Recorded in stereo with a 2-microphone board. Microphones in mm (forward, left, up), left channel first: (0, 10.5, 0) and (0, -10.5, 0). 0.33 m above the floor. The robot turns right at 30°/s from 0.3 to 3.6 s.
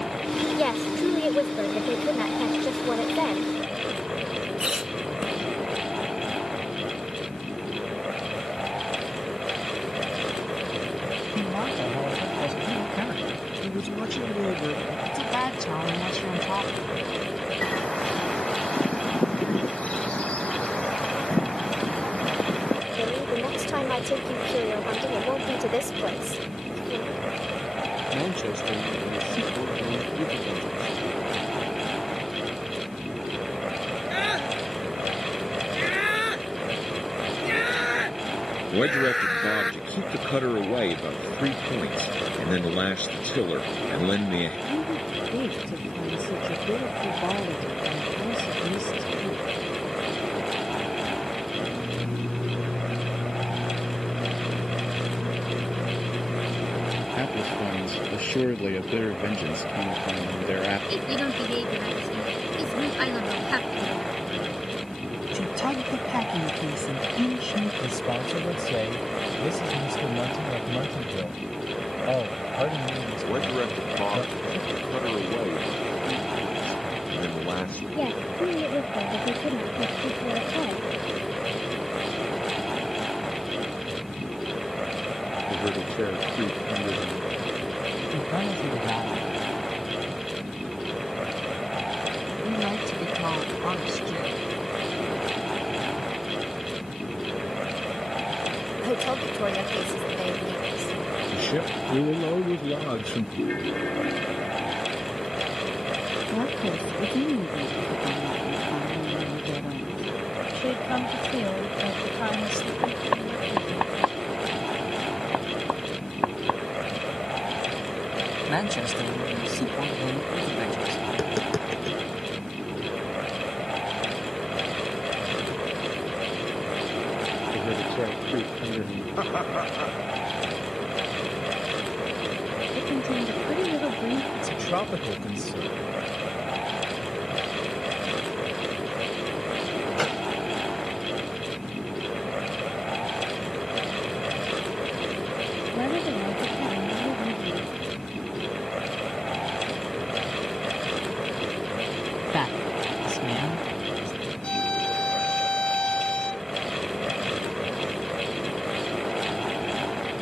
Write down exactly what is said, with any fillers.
Yes, truly it whispered that they could not catch just what it said. Martha, however, was pretty apparent. He was watching it over. It's a bad time unless you're on top of it. Billy, the next time I take you curio hunting, it won't be to this place. Manchester is a sequel to Difficulties. Roy directed Bob to keep the cutter away about three points, and then lash the tiller and lend me a... Who would think to find such a beautiful body in the house of Missus Cook? Apple's friends, assuredly a bitter vengeance coming from them thereafter. If you don't behave nicely, this new island will have to go. To tug the packing case an inch. The sponsor would say, "This is Mister Munton of Muntonville." Oh, pardon me, Mister What directed Bob to keep the cutter away and then lash it? Yes, truly it was said that they could not catch people at head. I heard a chair creak under them. In front of you, Bob. We like to be called honest, Jim. Hotel Victoria faces the Bay of Naples. The ship flew alone with logs from... Well, of course, if you knew that you could find out in time when you get on. She had come to feel that the time was slipping through her fingers. Manchester will be a sequel to Difficulties. Creek under him. It contained a pretty little green. It's a tropical concern. Where are the lights of heaven that will lead you? That, this man.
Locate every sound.
0.6 s a woman speaking: 20° left (ahead or behind); by 3.5 s 10° left (ahead or behind)
4.6 s a squeak: 35° right (ahead or behind)
11.3 s a man speaking: 45° right (ahead or behind)
13.6 s a woman speaking: 15° left (ahead or behind)
15.1 s a woman speaking: 30° left (ahead or behind)
17.6 s a bird: 85° left
23.0 s a woman speaking: 5° right (ahead or behind)
28.1 s a man speaking: 30° left (ahead or behind)
34.1 s a scream: 15° right (ahead or behind)
38.7 s a man speaking: 75° left (ahead or behind)
44.7 s a woman speaking: 35° left (ahead or behind)
51.5 s a microwave: 45° left (ahead or behind)
57.2 s a man speaking: 60° left (ahead or behind)
60.9 s a woman speaking: 20° right (ahead or behind)
65.3 s a woman speaking: 25° right (ahead or behind)
67.8 s a man speaking: 20° left (ahead or behind)
73.2 s a man speaking: 85° left
78.0 s a woman speaking: 55° left (ahead or behind)
85.5 s a man speaking: 50° left (ahead or behind)
88.0 s a man speaking: 55° left (ahead or behind)
92.4 s a woman speaking: 25° right (ahead or behind)
98.8 s a woman speaking: 25° right (ahead or behind)
101.3 s a man speaking: 50° left (ahead or behind)
103.4 s a ringtone: 75° left (ahead or behind)
106.3 s a woman speaking: 85° left
110.5 s a woman speaking: 55° left (ahead or behind)
112.8 s knocking: 35° right (ahead or behind)
118.5 s a man speaking: 20° left (ahead or behind)
121.1 s tapping: centre (ahead or behind)
127.5 s a man speaking: 70° left (ahead or behind)
129.2 s laughter: 85° left
132.7 s a woman speaking: 45° left (ahead or behind)
134.3 s a man speaking: 30° left (ahead or behind)
140.0 s a gunshot: 15° right (ahead or behind)
145.7 s a woman speaking: 60° left (ahead or behind)
152.2 s a man speaking: 45° left (ahead or behind)
154.4 s a violin: 60° left (ahead or behind)